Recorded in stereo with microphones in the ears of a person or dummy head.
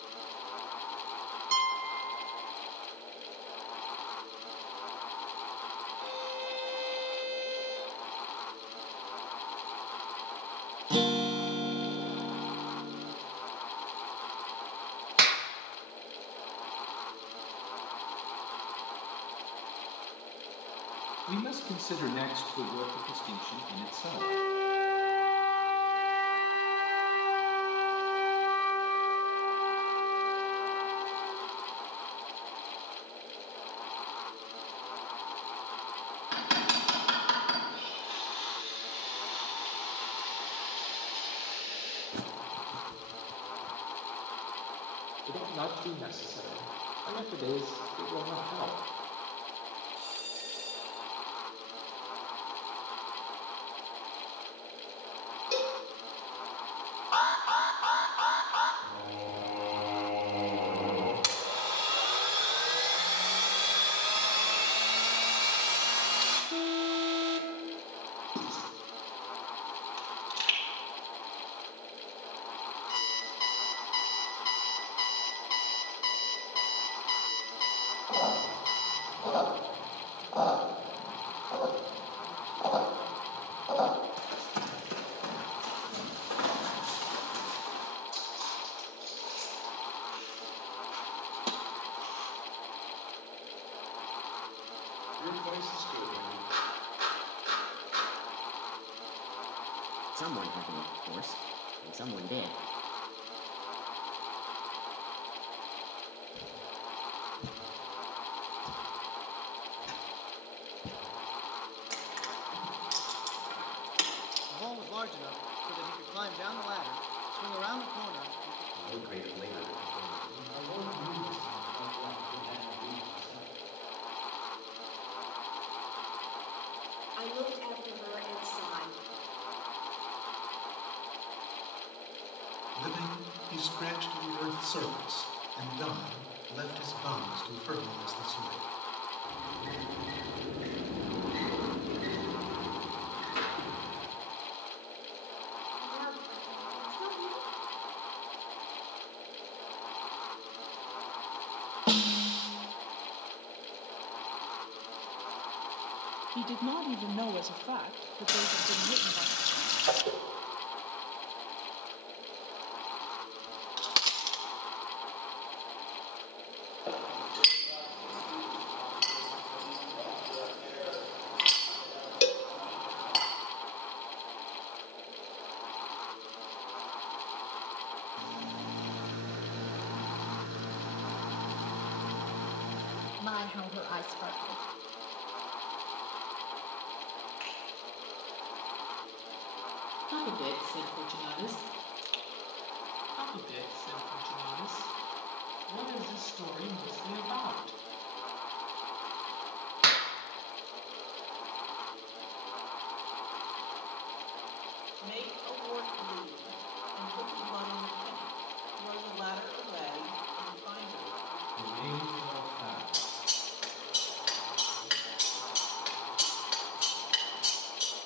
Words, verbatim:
We must consider next the work of distinction in itself. It ought not to be necessary, and if it is, it will not help. Your advice is good, my youth. Someone had to walk the course, and someone did. The hole was large enough so that he could climb down the ladder, swing around the corner, and... A low grade of labor to perform this work. Our Lord knew this man quite well. He had no room himself. I looked after her and sighed. Living, he scratched the earth's surface, and dying, left his bones to fertilize the soil. You love earthly things, don't you? He did not even know as a fact that they had been written by... My, how her eyes sparkled. Up a bit, said Fortunatus. Up a bit, said Fortunatus. What is this story mostly about? Make a wart bleed, and put the blood on a penny. Throw the latter away, and find her. The maid fell fast.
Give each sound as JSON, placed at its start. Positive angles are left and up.
{"t": 1.5, "sound": "a piano", "side_deg": -65, "distance_m": 0.5}
{"t": 6.0, "sound": "a violin", "side_deg": -65, "distance_m": 1.7}
{"t": 10.9, "sound": "a guitar", "side_deg": -20, "distance_m": 0.6}
{"t": 15.2, "sound": "a clap", "side_deg": -55, "distance_m": 0.6}
{"t": 21.3, "sound": "a man speaking", "side_deg": 30, "distance_m": 1.1}
{"t": 24.2, "sound": "a flute", "side_deg": 5, "distance_m": 1.6}
{"t": 36.3, "sound": "hammering", "side_deg": -80, "distance_m": 5.0}
{"t": 37.7, "sound": "a blender", "side_deg": -25, "distance_m": 6.5}
{"t": 42.1, "sound": "a bird", "side_deg": -50, "distance_m": 0.6}
{"t": 45.3, "sound": "a man speaking", "side_deg": -5, "distance_m": 1.2}
{"t": 50.0, "sound": "a bell", "side_deg": -40, "distance_m": 6.0}
{"t": 55.5, "sound": "a cowbell", "side_deg": -20, "distance_m": 3.0}
{"t": 57.1, "sound": "an alarm", "side_deg": 15, "distance_m": 1.5}
{"t": 58.8, "sound": "singing", "side_deg": -35, "distance_m": 4.0}
{"t": 61.2, "sound": "a blender", "side_deg": -25, "distance_m": 2.5}
{"t": 66.5, "sound": "an alarm", "side_deg": -35, "distance_m": 2.0}
{"t": 68.3, "sound": "writing", "side_deg": -60, "distance_m": 2.5}
{"t": 70.0, "sound": "a pop", "side_deg": -30, "distance_m": 3.5}
{"t": 72.9, "sound": "an alarm clock", "side_deg": 25, "distance_m": 1.0}
{"t": 78.1, "sound": "a squeak", "side_deg": -5, "distance_m": 4.5}
{"t": 84.2, "sound": "running footsteps", "side_deg": -70, "distance_m": 3.0}
{"t": 88.1, "sound": "chewing", "side_deg": -65, "distance_m": 7.5}
{"t": 91.5, "sound": "a snare drum", "side_deg": -35, "distance_m": 0.8}
{"t": 95.2, "sound": "a man speaking", "side_deg": -50, "distance_m": 4.0}
{"t": 96.5, "sound": "a clap", "side_deg": -55, "distance_m": 3.5}
{"t": 100.2, "sound": "a man speaking", "side_deg": -20, "distance_m": 0.5}
{"t": 106.3, "sound": "a whoosh", "side_deg": 40, "distance_m": 0.9}
{"t": 111.9, "sound": "crushing", "side_deg": -45, "distance_m": 1.8}
{"t": 114.5, "sound": "a man speaking", "side_deg": -5, "distance_m": 0.6}
{"t": 118.8, "sound": "a man speaking", "side_deg": 0, "distance_m": 5.0}
{"t": 120.5, "sound": "a man speaking", "side_deg": -25, "distance_m": 5.5}
{"t": 127.2, "sound": "a woman speaking", "side_deg": -10, "distance_m": 2.5}
{"t": 132.8, "sound": "a man speaking", "side_deg": 0, "distance_m": 2.5}
{"t": 139.2, "sound": "a sliding door", "side_deg": -45, "distance_m": 3.0}
{"t": 145.8, "sound": "a woman speaking", "side_deg": -45, "distance_m": 1.9}
{"t": 151.9, "sound": "a snare drum", "side_deg": -30, "distance_m": 1.2}
{"t": 156.3, "sound": "a woman speaking", "side_deg": -30, "distance_m": 0.6}
{"t": 158.3, "sound": "a running tap", "side_deg": 80, "distance_m": 0.6}
{"t": 159.9, "sound": "a whoosh", "side_deg": -70, "distance_m": 1.0}
{"t": 163.4, "sound": "a crack", "side_deg": -25, "distance_m": 0.8}
{"t": 166.9, "sound": "a clink", "side_deg": 5, "distance_m": 5.5}
{"t": 172.2, "sound": "a cowbell", "side_deg": 30, "distance_m": 0.8}
{"t": 178.2, "sound": "a microwave", "side_deg": -85, "distance_m": 0.9}
{"t": 183.2, "sound": "a woman speaking", "side_deg": 25, "distance_m": 1.0}
{"t": 187.4, "sound": "a finger snap", "side_deg": -10, "distance_m": 5.0}
{"t": 190.1, "sound": "a woman speaking", "side_deg": -40, "distance_m": 1.9}
{"t": 191.7, "sound": "a pop", "side_deg": -15, "distance_m": 0.6}
{"t": 193.2, "sound": "a woman speaking", "side_deg": 5, "distance_m": 2.5}
{"t": 199.8, "sound": "a clap", "side_deg": -50, "distance_m": 0.5}
{"t": 205.0, "sound": "a woman speaking", "side_deg": -15, "distance_m": 1.8}
{"t": 211.6, "sound": "a man speaking", "side_deg": -10, "distance_m": 6.0}
{"t": 212.9, "sound": "scissors", "side_deg": -10, "distance_m": 3.0}